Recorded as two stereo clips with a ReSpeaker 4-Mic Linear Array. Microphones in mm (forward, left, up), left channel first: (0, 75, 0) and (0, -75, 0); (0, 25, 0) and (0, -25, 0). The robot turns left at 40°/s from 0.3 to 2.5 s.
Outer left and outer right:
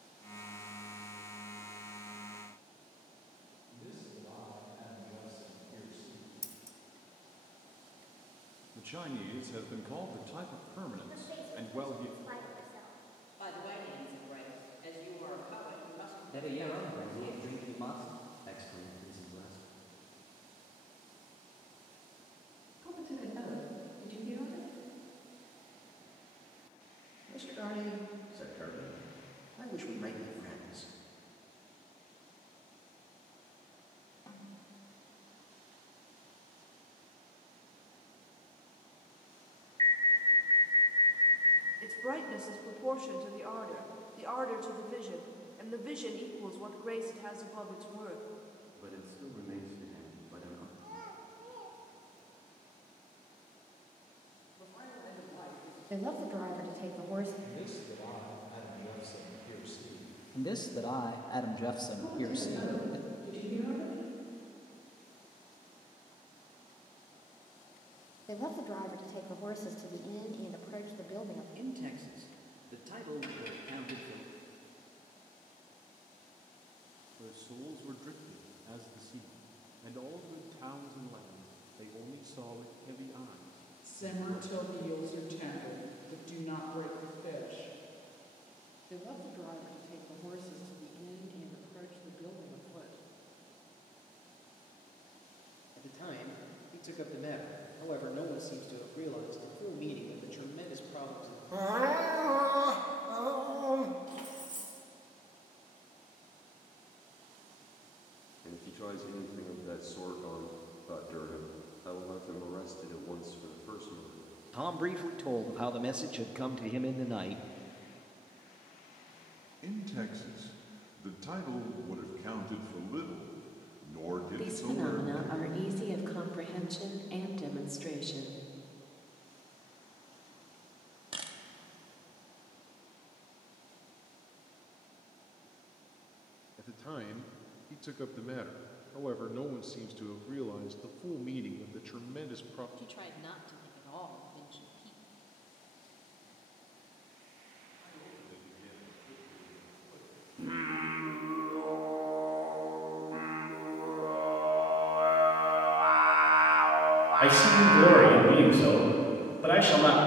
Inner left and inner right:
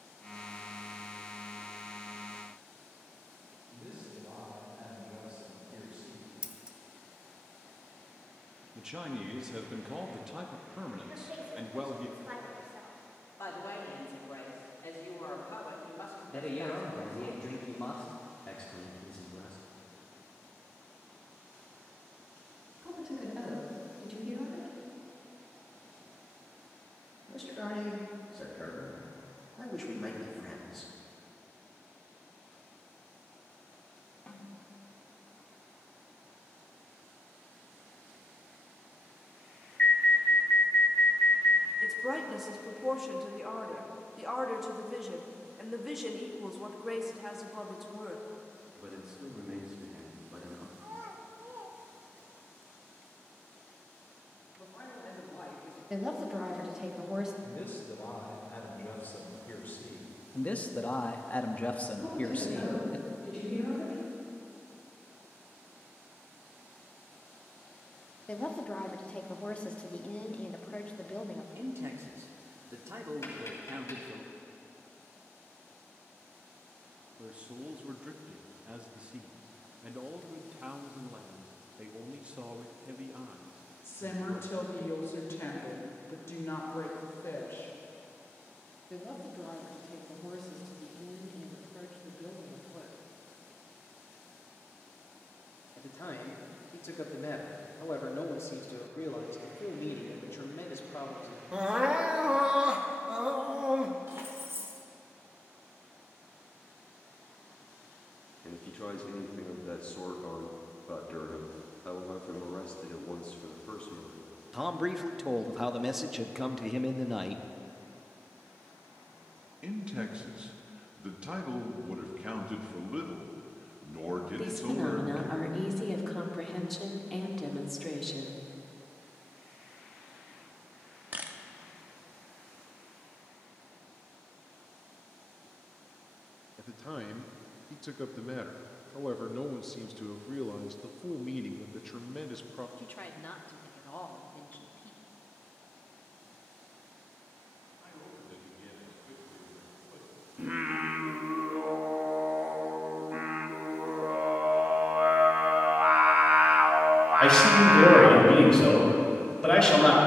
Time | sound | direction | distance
3.7 | a man speaking | 25° right (ahead or behind) | 4 m
6.4 | scissors | 20° right (ahead or behind) | 0.8 m
8.8 | a man speaking | 15° right (ahead or behind) | 0.7 m
11.1 | a woman speaking | 25° right (ahead or behind) | 2 m
13.4 | a woman speaking | 80° left | 3.5 m
16.3 | a man speaking | 30° left (ahead or behind) | 1.2 m
22.8 | a woman speaking | 15° right (ahead or behind) | 4.5 m
27.3 | a man speaking | centre (ahead or behind) | 1.4 m
34.3 | a snare drum | 25° left (ahead or behind) | 2 m
39.8 | an alarm | 30° left (ahead or behind) | 1.4 m
41.8 | a woman speaking | 5° right (ahead or behind) | 1.1 m
48.8 | a man speaking | 15° right (ahead or behind) | 1.8 m
50.8 | a child speaking | 60° right (ahead or behind) | 1.6 m
54.6 | a man speaking | 30° left (ahead or behind) | 4 m
55.9 | a woman speaking | 15° right (ahead or behind) | 1.4 m
57.4 | a man speaking | 40° left (ahead or behind) | 1.7 m
60.3 | a man speaking | 30° left (ahead or behind) | 0.7 m
62.0 | a woman speaking | centre (ahead or behind) | 4 m
68.3 | a woman speaking | 25° left (ahead or behind) | 0.9 m
71.5 | a man speaking | 65° right (ahead or behind) | 1.2 m
73.2 | tapping | 80° left | 3 m
77.2 | a man speaking | 25° right (ahead or behind) | 0.8 m
83.8 | a woman speaking | 60° left (ahead or behind) | 2.0 m
88.9 | a woman speaking | centre (ahead or behind) | 1.3 m
95.8 | a man speaking | 55° left (ahead or behind) | 1.3 m
101.5 | crying | 20° right (ahead or behind) | 0.8 m
104.1 | keys jangling | 55° right (ahead or behind) | 1.4 m
108.4 | a man speaking | 25° left (ahead or behind) | 0.9 m
114.5 | a man speaking | 5° right (ahead or behind) | 0.6 m
119.6 | a man speaking | 25° right (ahead or behind) | 0.9 m
124.4 | a woman speaking | 5° left (ahead or behind) | 1.4 m
131.1 | a camera shutter | 35° right (ahead or behind) | 0.6 m
136.6 | a man speaking | 5° left (ahead or behind) | 0.5 m
142.8 | a woman speaking | 35° left (ahead or behind) | 0.8 m
147.8 | a man speaking | 25° left (ahead or behind) | 3 m
150.4 | singing | 35° right (ahead or behind) | 0.7 m
157.2 | a man speaking | 15° left (ahead or behind) | 3 m